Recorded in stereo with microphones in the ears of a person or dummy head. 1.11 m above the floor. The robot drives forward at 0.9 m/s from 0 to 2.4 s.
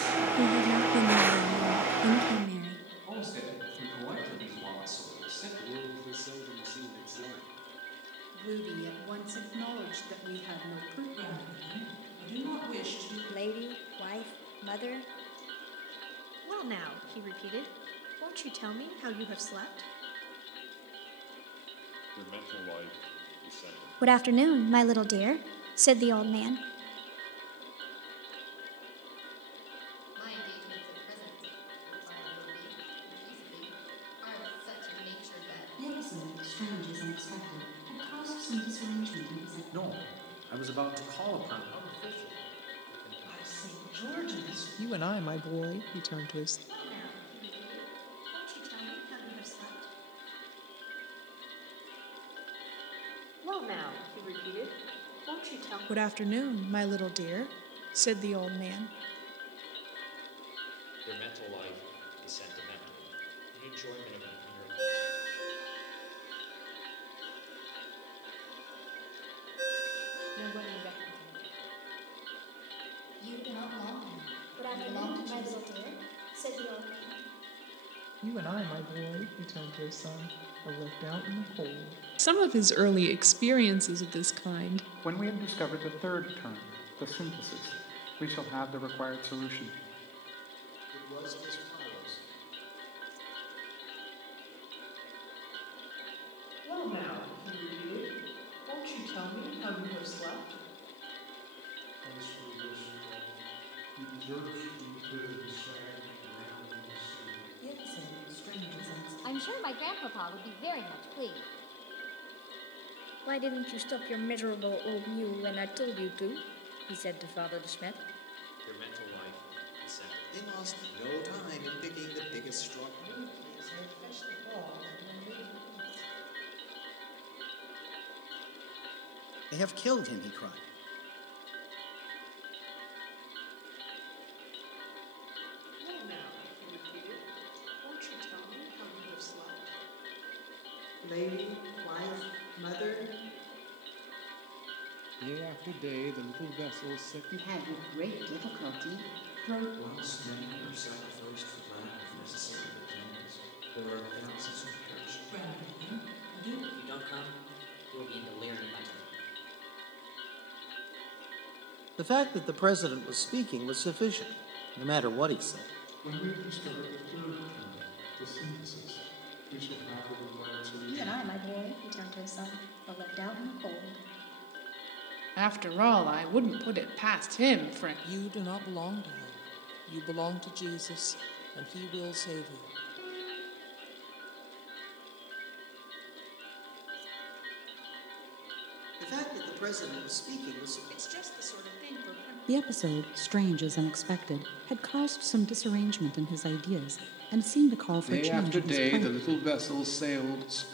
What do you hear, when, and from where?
0.4 s a woman speaking: 40° right (ahead or behind), 1.7 m; by 2.8 s 60° right (ahead or behind), 1.3 m
3.1 s a man speaking: 20° right (ahead or behind), 8.5 m
5.6 s a man speaking: 15° right (ahead or behind), 2.5 m
8.3 s a woman speaking: 55° right (ahead or behind), 2.5 m
11.2 s a woman speaking: 40° right (ahead or behind), 9.5 m
13.3 s a woman speaking: 50° left (ahead or behind), 1.3 m
16.5 s a woman speaking: 70° right (ahead or behind), 1.5 m
22.2 s a man speaking: 35° left (ahead or behind), 2.5 m
24.0 s a woman speaking: 70° right (ahead or behind), 0.6 m
30.2 s a woman speaking: 80° left, 5 m
35.8 s a woman speaking: 30° right (ahead or behind), 9 m
39.7 s a man speaking: 80° right, 2 m
41.7 s a man speaking: 70° left (ahead or behind), 4.5 m
43.2 s a woman speaking: 10° right (ahead or behind), 6.5 m
44.8 s a woman speaking: 20° left (ahead or behind), 0.6 m
46.7 s a woman speaking: 80° right, 7 m
53.4 s a woman speaking: 15° right (ahead or behind), 3 m
55.9 s a woman speaking: 50° right (ahead or behind), 0.7 m
61.1 s a man speaking: 40° left (ahead or behind), 4 m
64.8 s a ringtone: 15° right (ahead or behind), 5 m
70.4 s a woman speaking: 40° right (ahead or behind), 1.5 m
73.2 s a woman speaking: 45° left (ahead or behind), 4.5 m
74.6 s a woman speaking: 30° right (ahead or behind), 4 m
78.2 s a woman speaking: 20° right (ahead or behind), 1.5 m
82.2 s a woman speaking: 45° right (ahead or behind), 0.8 m
85.0 s a man speaking: 15° left (ahead or behind), 1.7 m
90.9 s a man speaking: 50° left (ahead or behind), 9 m
96.7 s a woman speaking: 35° left (ahead or behind), 6.5 m
102.0 s a man speaking: 20° right (ahead or behind), 10 m
107.6 s a woman speaking: 45° left (ahead or behind), 5 m
109.2 s a woman speaking: 25° left (ahead or behind), 1.5 m
113.3 s a woman speaking: 45° left (ahead or behind), 1.0 m
118.7 s a man speaking: 80° left, 3 m
120.3 s a man speaking: 60° left (ahead or behind), 3 m
123.0 s a woman speaking: 50° right (ahead or behind), 6 m
129.5 s a man speaking: 70° left (ahead or behind), 0.9 m
135.8 s a woman speaking: 60° right (ahead or behind), 3.5 m
141.0 s a woman speaking: 85° left, 3 m
145.2 s a man speaking: 45° right (ahead or behind), 0.9 m
147.3 s a woman speaking: 60° right (ahead or behind), 2.5 m
149.8 s a man speaking: 75° left (ahead or behind), 4 m
155.3 s a woman speaking: 60° right (ahead or behind), 9.5 m
156.7 s a man speaking: 30° left (ahead or behind), 4.5 m
162.0 s a man speaking: 25° right (ahead or behind), 0.7 m
166.0 s a man speaking: 55° left (ahead or behind), 8.5 m
170.9 s a woman speaking: 20° left (ahead or behind), 3 m
175.4 s a woman speaking: 60° right (ahead or behind), 1.2 m
178.0 s a woman speaking: 20° left (ahead or behind), 0.7 m
183.0 s a piano: 20° left (ahead or behind), 5.5 m
189.0 s a man speaking: 65° right (ahead or behind), 3 m
190.9 s a woman speaking: 50° right (ahead or behind), 3 m
192.5 s a woman speaking: 40° right (ahead or behind), 0.5 m
198.1 s a man speaking: 5° left (ahead or behind), 2 m